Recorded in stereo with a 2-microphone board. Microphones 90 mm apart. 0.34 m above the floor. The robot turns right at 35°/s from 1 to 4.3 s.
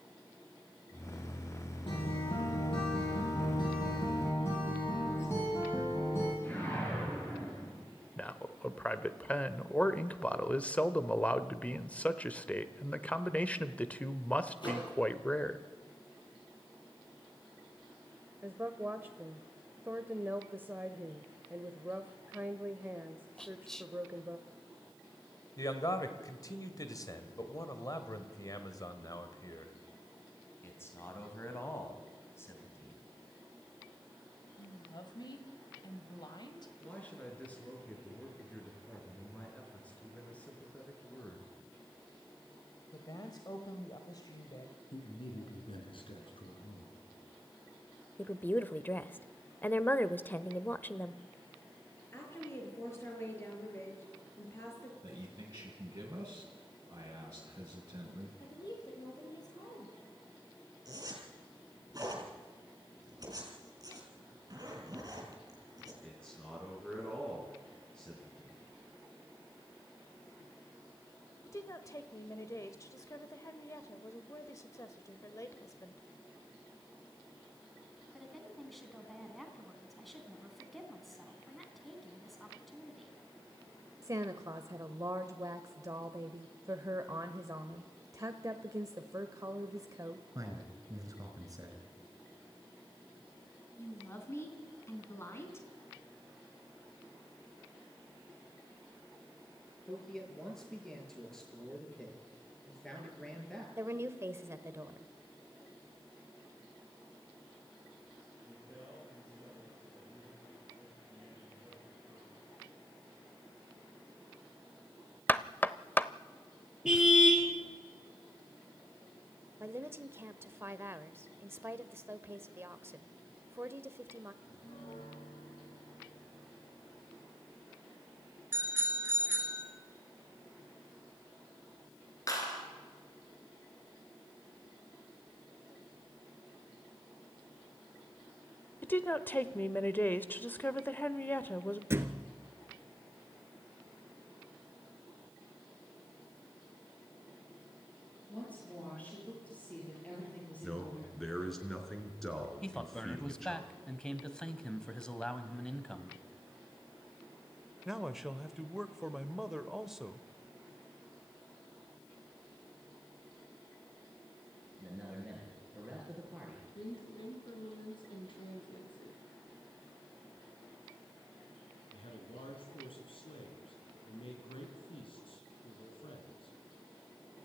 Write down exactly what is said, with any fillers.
A private pen or ink bottle is seldom allowed to be in such a state, and the combination of the two must be quite rare. As Buck watched them, Thornton knelt beside him, and with rough, kindly hands searched the broken book. The Angara continued to descend, but what a labyrinth the Amazon now appeared. It's not over at all, said the thief. You love me and blind? Why should I dislocate the work of your department in my efforts to win a sympathetic word? The dance opened the upper stream bed. He immediately bent his steps toward home. They were beautifully dressed, and their mother was tending and watching them. After we had forced our way down the ridge and passed the... That you think she can give us? I asked hesitantly. I believe that nobody is home. It's not over at all, said the thief. It did not take me many days to discover that Henrietta was a worthy successor to her late husband. But if anything should go bad afterwards, I should never forgive myself for not taking this opportunity. Santa Claus had a large wax doll baby for her on his arm, tucked up against the fur collar of his coat. Finally, Missus Hawkins said, "You love me and blind?" Though he at once began to explore the pit, he found it ran back. There were new faces at the door. By limiting camp to five hours, in spite of the slow pace of the oxen, forty to fifty miles. It did not take me many days to discover that Henrietta was... Once more, she looked to see that everything was No, in there is nothing dull. He thought Bernard was back and came to thank him for his allowing him an income. Now I shall have to work for my mother also. In another minute, the rest of the party. Link, link, balloons, and translucent. They had a large force of slaves and made great feasts for their friends.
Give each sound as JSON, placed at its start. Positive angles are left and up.
{"t": 1.9, "sound": "a guitar", "azimuth_deg": 65, "distance_m": 8.0}
{"t": 6.4, "sound": "a whoosh", "side_deg": 20, "distance_m": 6.5}
{"t": 8.2, "sound": "a man speaking", "side_deg": 15, "distance_m": 1.0}
{"t": 14.6, "sound": "a microwave", "side_deg": 60, "distance_m": 7.0}
{"t": 18.4, "sound": "a woman speaking", "side_deg": -20, "distance_m": 1.0}
{"t": 23.4, "sound": "whispering", "side_deg": 5, "distance_m": 1.2}
{"t": 25.6, "sound": "a man speaking", "side_deg": 40, "distance_m": 1.9}
{"t": 30.6, "sound": "a man speaking", "side_deg": 30, "distance_m": 2.5}
{"t": 34.6, "sound": "a woman speaking", "side_deg": 50, "distance_m": 2.0}
{"t": 36.8, "sound": "a man speaking", "side_deg": 15, "distance_m": 6.0}
{"t": 42.9, "sound": "a woman speaking", "side_deg": 50, "distance_m": 1.6}
{"t": 44.9, "sound": "a man speaking", "side_deg": 70, "distance_m": 4.5}
{"t": 48.2, "sound": "a woman speaking", "side_deg": 20, "distance_m": 0.9}
{"t": 52.1, "sound": "a woman speaking", "side_deg": 30, "distance_m": 5.5}
{"t": 55.0, "sound": "a man speaking", "side_deg": -30, "distance_m": 4.0}
{"t": 58.4, "sound": "a woman speaking", "side_deg": 45, "distance_m": 7.0}
{"t": 60.9, "sound": "a zipper", "side_deg": -40, "distance_m": 5.0}
{"t": 66.0, "sound": "a man speaking", "side_deg": 10, "distance_m": 4.5}
{"t": 71.5, "sound": "a woman speaking", "side_deg": 35, "distance_m": 1.1}
{"t": 78.1, "sound": "a woman speaking", "side_deg": 0, "distance_m": 3.5}
{"t": 84.0, "sound": "a woman speaking", "side_deg": -35, "distance_m": 1.0}
{"t": 90.3, "sound": "a man speaking", "side_deg": -40, "distance_m": 4.0}
{"t": 93.8, "sound": "a woman speaking", "side_deg": 30, "distance_m": 3.5}
{"t": 99.9, "sound": "a man speaking", "side_deg": 5, "distance_m": 6.5}
{"t": 103.8, "sound": "a woman speaking", "side_deg": -30, "distance_m": 1.4}
{"t": 108.5, "sound": "a man speaking", "side_deg": 15, "distance_m": 9.5}
{"t": 115.3, "sound": "knocking", "side_deg": 20, "distance_m": 0.6}
{"t": 116.8, "sound": "a car horn", "side_deg": -10, "distance_m": 4.0}
{"t": 119.6, "sound": "a woman speaking", "side_deg": -25, "distance_m": 0.9}
{"t": 124.4, "sound": "a piano", "side_deg": 65, "distance_m": 6.0}
{"t": 128.5, "sound": "a bicycle bell", "side_deg": -25, "distance_m": 3.5}
{"t": 132.3, "sound": "a clap", "side_deg": 40, "distance_m": 5.0}
{"t": 138.8, "sound": "a woman speaking", "side_deg": 20, "distance_m": 0.9}
{"t": 141.9, "sound": "a thud", "side_deg": -30, "distance_m": 1.1}
{"t": 148.3, "sound": "a woman speaking", "side_deg": 15, "distance_m": 8.5}
{"t": 150.6, "sound": "a man speaking", "side_deg": 5, "distance_m": 4.0}
{"t": 152.6, "sound": "a man speaking", "side_deg": 10, "distance_m": 1.8}
{"t": 157.8, "sound": "a man speaking", "side_deg": -5, "distance_m": 0.9}
{"t": 164.8, "sound": "a man speaking", "side_deg": -10, "distance_m": 5.0}
{"t": 166.8, "sound": "a woman speaking", "side_deg": 60, "distance_m": 5.0}
{"t": 171.9, "sound": "a man speaking", "side_deg": 75, "distance_m": 4.5}